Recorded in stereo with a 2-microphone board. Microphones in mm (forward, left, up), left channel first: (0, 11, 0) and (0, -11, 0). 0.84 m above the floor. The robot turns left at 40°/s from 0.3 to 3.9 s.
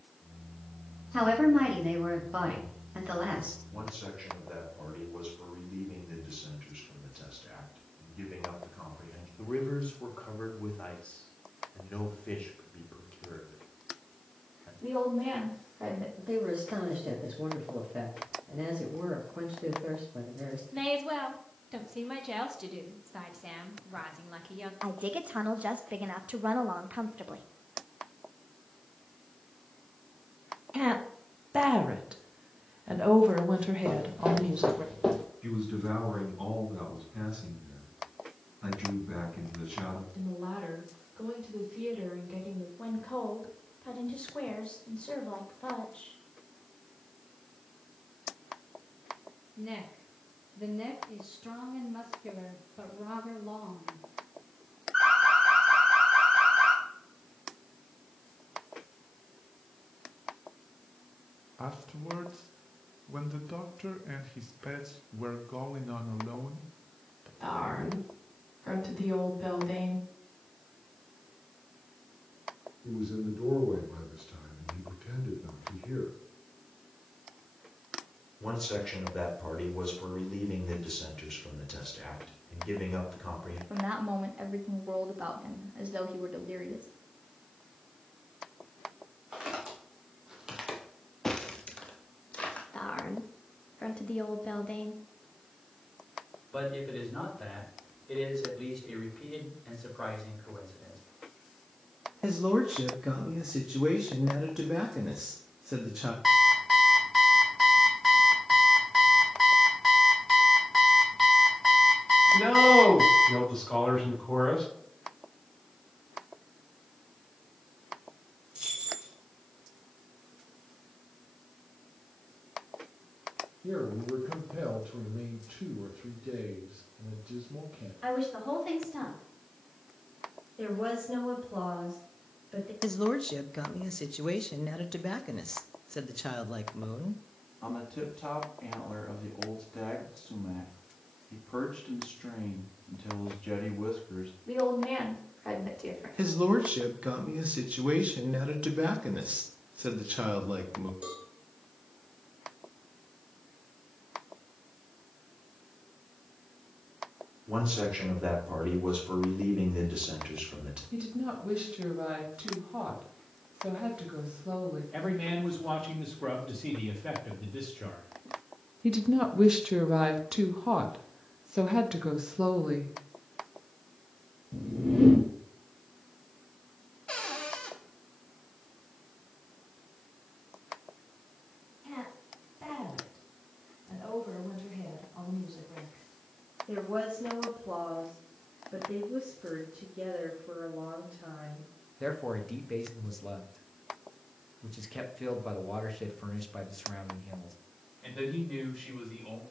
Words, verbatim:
However mighty they were of body, at the last. One section of that party was for relieving the dissenters from the Test Act and giving up the comprehension. The rivers were covered with ice, and no fish could be procured. The old man cried. They were astonished at this wonderful effect, and as it were, quenched their thirst by the verse. May as well. Don't see much else to do, sighed Sam, rising like a young... I dig a tunnel just big enough to run along comfortably. Can't bear it. And over went her head on the music room. He was devouring all that was passing there. I drew back into the shadow. In the latter, going to the theater and getting the... When cold, cut into squares and serve like fudge. Neck. The neck is strong and muscular, but rather long. Afterwards, when the doctor and his pets were going on alone, Darn, grunted the old Belvane. He was in the doorway by this time, and he pretended not to hear. One section of that party was for relieving the dissenters from the Test Act and giving up the comprehension. From that moment, everything whirled about him, as though he were delirious. Darn, grunted the old Belvane. But if it is not that, it is at least a repeated and surprising coincidence. His lordship got me a situation at a tobacconist's, said the child. No! Yelled the scholars in chorus. Here we were compelled to remain two or three days in a dismal camp. I wish the whole thing stopped. There was no applause, but the his lordship got me a situation at a tobacconist's, said the childlike moon. On the tip-top antler of the old stag sumac, he perched and strained until his jetty whiskers... The old man cried that different. His lordship got me a situation at a tobacconist's, said the childlike moon. One section of that party was for relieving the dissenters from it. He did not wish to arrive too hot, so had to go slowly. Every man was watching the scrub to see the effect of the discharge. He did not wish to arrive too hot, so had to go slowly. Can't bear it. And over went her head on the music rack. There was no applause, but they whispered together for a long time. Therefore a deep basin was left, which is kept filled by the watershed furnished by the surrounding hills. And then he knew she was the only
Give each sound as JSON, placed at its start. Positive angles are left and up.
{"t": 1.1, "sound": "a woman speaking", "azimuth_deg": -30, "distance_m": 1.7}
{"t": 3.7, "sound": "a man speaking", "side_deg": -25, "distance_m": 3.5}
{"t": 9.4, "sound": "a man speaking", "side_deg": 55, "distance_m": 1.4}
{"t": 14.8, "sound": "a woman speaking", "side_deg": -45, "distance_m": 2.0}
{"t": 16.2, "sound": "a woman speaking", "side_deg": -50, "distance_m": 1.2}
{"t": 20.7, "sound": "a woman speaking", "side_deg": -10, "distance_m": 1.1}
{"t": 24.8, "sound": "a woman speaking", "side_deg": -60, "distance_m": 0.6}
{"t": 30.7, "sound": "a woman speaking", "side_deg": -40, "distance_m": 0.8}
{"t": 33.9, "sound": "footsteps", "side_deg": -60, "distance_m": 1.5}
{"t": 35.4, "sound": "a man speaking", "side_deg": -30, "distance_m": 4.0}
{"t": 40.1, "sound": "a woman speaking", "side_deg": -35, "distance_m": 3.0}
{"t": 42.8, "sound": "a woman speaking", "side_deg": 55, "distance_m": 1.4}
{"t": 49.6, "sound": "a woman speaking", "side_deg": -10, "distance_m": 1.0}
{"t": 54.9, "sound": "an alarm", "side_deg": -30, "distance_m": 4.0}
{"t": 61.6, "sound": "a man speaking", "side_deg": -15, "distance_m": 0.7}
{"t": 67.4, "sound": "a woman speaking", "side_deg": 10, "distance_m": 3.0}
{"t": 72.8, "sound": "a man speaking", "side_deg": -20, "distance_m": 2.5}
{"t": 78.4, "sound": "a man speaking", "side_deg": 15, "distance_m": 2.5}
{"t": 83.7, "sound": "a woman speaking", "side_deg": -55, "distance_m": 1.0}
{"t": 89.3, "sound": "footsteps", "side_deg": -40, "distance_m": 2.5}
{"t": 92.7, "sound": "a woman speaking", "side_deg": 50, "distance_m": 0.9}
{"t": 96.5, "sound": "a man speaking", "side_deg": 10, "distance_m": 2.5}
{"t": 102.2, "sound": "a man speaking", "side_deg": -15, "distance_m": 0.9}
{"t": 106.2, "sound": "an alarm clock", "side_deg": -5, "distance_m": 1.1}
{"t": 112.3, "sound": "a man speaking", "side_deg": 20, "distance_m": 2.0}
{"t": 118.5, "sound": "keys jangling", "side_deg": -30, "distance_m": 2.0}
{"t": 123.6, "sound": "a man speaking", "side_deg": -60, "distance_m": 1.1}
{"t": 128.0, "sound": "a woman speaking", "side_deg": -5, "distance_m": 2.5}
{"t": 130.6, "sound": "a woman speaking", "side_deg": -20, "distance_m": 3.0}
{"t": 132.8, "sound": "a man speaking", "side_deg": 25, "distance_m": 0.5}
{"t": 137.6, "sound": "a man speaking", "side_deg": 35, "distance_m": 1.2}
{"t": 144.5, "sound": "a woman speaking", "side_deg": 15, "distance_m": 2.0}
{"t": 146.2, "sound": "a man speaking", "side_deg": -60, "distance_m": 1.0}
{"t": 151.0, "sound": "a cowbell", "side_deg": -50, "distance_m": 1.6}
{"t": 157.5, "sound": "a man speaking", "side_deg": -40, "distance_m": 2.0}
{"t": 160.9, "sound": "a woman speaking", "side_deg": -50, "distance_m": 1.9}
{"t": 164.9, "sound": "a man speaking", "side_deg": 5, "distance_m": 1.0}
{"t": 168.8, "sound": "a woman speaking", "side_deg": -25, "distance_m": 0.7}
{"t": 174.5, "sound": "a whoosh", "side_deg": -10, "distance_m": 1.8}
{"t": 177.1, "sound": "a cupboard door", "side_deg": 45, "distance_m": 1.0}
{"t": 181.8, "sound": "a woman speaking", "side_deg": 15, "distance_m": 3.0}
{"t": 186.7, "sound": "a woman speaking", "side_deg": -40, "distance_m": 1.3}
{"t": 192.0, "sound": "a man speaking", "side_deg": 10, "distance_m": 0.8}
{"t": 198.0, "sound": "a man speaking", "side_deg": 0, "distance_m": 4.0}